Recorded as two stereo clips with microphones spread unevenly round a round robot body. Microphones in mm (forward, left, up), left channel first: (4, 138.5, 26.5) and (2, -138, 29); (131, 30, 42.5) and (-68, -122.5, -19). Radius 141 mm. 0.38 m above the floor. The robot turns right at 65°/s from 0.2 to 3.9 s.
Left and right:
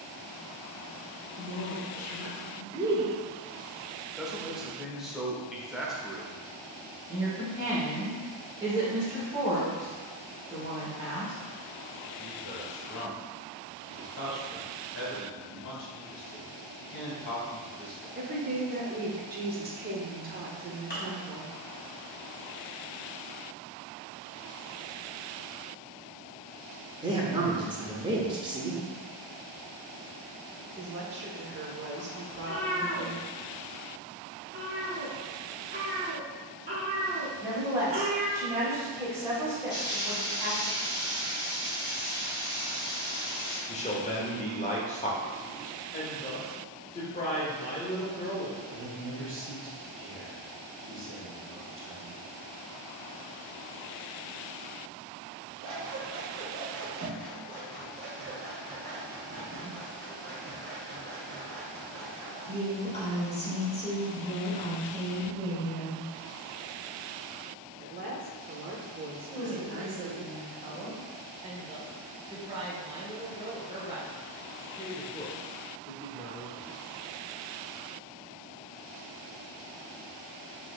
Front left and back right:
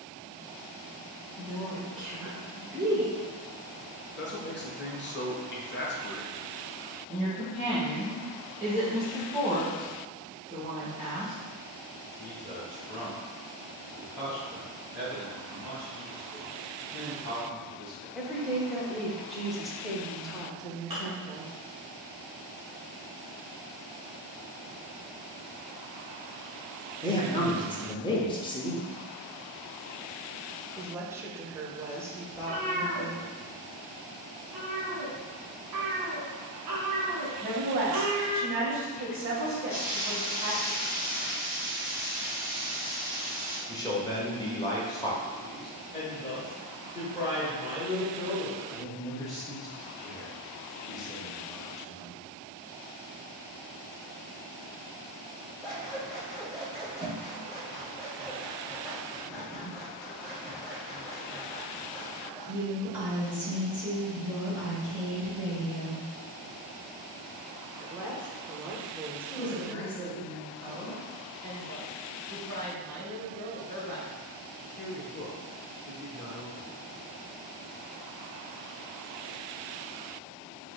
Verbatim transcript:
What can I do? That's what makes the thing so exasperating. And your companion, is it Mister Forbes? The woman asked. He's got a strong husband, evidently much interested in talking to this guy. Every day that week, Jesus came and taught in the temple. They have numbers instead of names, you see. His lecture to her was, he thought, nevertheless, she managed to take several steps before she asked, "You shall then be like Socrates, and thus deprive my little girl of her." They never ceased to care, she said in a low tone. You are listening to Your Arcade Radio. At last, the large voice, who was apparently in fellow, and thus deprive my little girl of her right. Carry the book, but did not open it.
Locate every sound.
1.4 s a woman speaking: 115° left, 1.0 m; by 3.2 s 130° right, 1.0 m
4.2 s a man speaking: straight ahead, 0.9 m
7.1 s a woman speaking: 155° right, 1.4 m
12.2 s a man speaking: 135° left, 1.9 m
18.1 s a woman speaking: 80° right, 0.9 m
20.9 s dishes clattering: 145° left, 1.7 m
27.0 s a man speaking: 45° right, 0.8 m
30.8 s a woman speaking: 90° right, 1.0 m
32.3 s a cat meowing: 160° right, 1.5 m
37.4 s a woman speaking: 170° right, 1.8 m
39.7 s frying: 130° left, 1.8 m
43.7 s a man speaking: 130° left, 0.9 m
45.9 s a woman speaking: 115° left, 0.9 m
48.7 s a man speaking: 55° right, 1.6 m
55.6 s scissors: 60° right, 1.6 m
62.5 s a woman speaking: 150° left, 1.6 m
67.8 s a woman speaking: 100° right, 1.0 m
69.3 s a woman speaking: 60° right, 2.0 m
71.4 s a woman speaking: 155° right, 1.1 m
74.6 s a man speaking: 40° left, 1.0 m